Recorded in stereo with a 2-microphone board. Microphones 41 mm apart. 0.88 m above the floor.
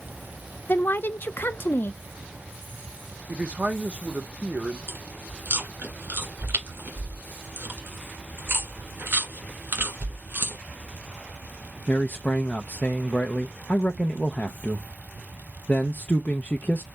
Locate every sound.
0.7 s a woman speaking: 55° left (ahead or behind), 0.5 m
3.3 s a man speaking: 35° right (ahead or behind), 0.6 m
4.9 s chewing: 60° right (ahead or behind), 1.7 m
11.9 s a man speaking: 40° left (ahead or behind), 0.6 m